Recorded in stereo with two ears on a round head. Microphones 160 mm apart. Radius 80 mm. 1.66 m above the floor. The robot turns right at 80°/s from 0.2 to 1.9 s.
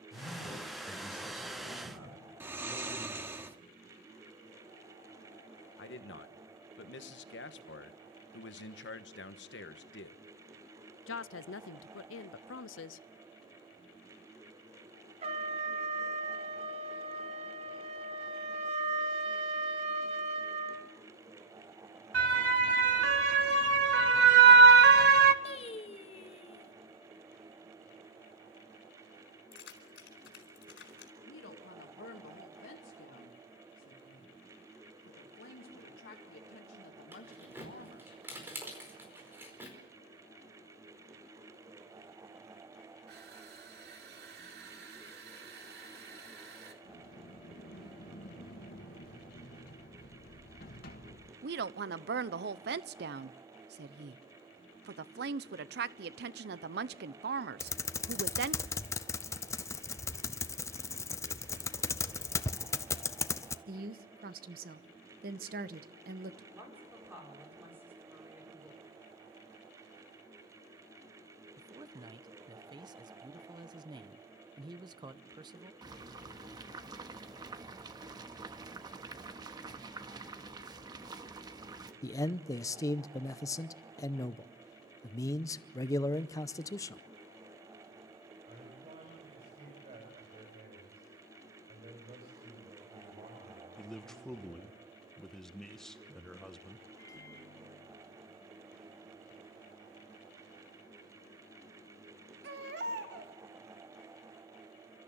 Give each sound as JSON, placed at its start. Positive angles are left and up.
{"t": 0.1, "sound": "a man speaking", "azimuth_deg": 135, "distance_m": 9.0}
{"t": 2.4, "sound": "snoring", "side_deg": -15, "distance_m": 1.2}
{"t": 5.8, "sound": "a man speaking", "side_deg": 70, "distance_m": 1.3}
{"t": 11.1, "sound": "a woman speaking", "side_deg": 85, "distance_m": 0.6}
{"t": 15.2, "sound": "a trumpet", "side_deg": -40, "distance_m": 2.5}
{"t": 22.1, "sound": "a siren", "side_deg": -80, "distance_m": 4.0}
{"t": 25.4, "sound": "singing", "side_deg": 35, "distance_m": 1.3}
{"t": 29.5, "sound": "keys jangling", "side_deg": 75, "distance_m": 4.0}
{"t": 31.2, "sound": "a woman speaking", "side_deg": 85, "distance_m": 2.5}
{"t": 37.1, "sound": "keys jangling", "side_deg": -15, "distance_m": 4.5}
{"t": 43.1, "sound": "crushing", "side_deg": -65, "distance_m": 2.5}
{"t": 46.8, "sound": "a sliding door", "side_deg": 55, "distance_m": 1.9}
{"t": 51.4, "sound": "a woman speaking", "side_deg": -65, "distance_m": 0.7}
{"t": 57.6, "sound": "typing on a keyboard", "side_deg": 15, "distance_m": 0.6}
{"t": 63.7, "sound": "a woman speaking", "side_deg": -55, "distance_m": 1.0}
{"t": 66.5, "sound": "a woman speaking", "side_deg": -10, "distance_m": 6.0}
{"t": 71.6, "sound": "a man speaking", "side_deg": -25, "distance_m": 0.6}
{"t": 75.8, "sound": "boiling", "side_deg": -25, "distance_m": 1.1}
{"t": 82.0, "sound": "a man speaking", "side_deg": 20, "distance_m": 0.5}
{"t": 88.5, "sound": "a man speaking", "side_deg": -40, "distance_m": 6.5}
{"t": 93.8, "sound": "a man speaking", "side_deg": 0, "distance_m": 0.9}
{"t": 97.0, "sound": "a microwave", "side_deg": 20, "distance_m": 3.0}
{"t": 102.4, "sound": "a baby crying", "side_deg": -70, "distance_m": 2.0}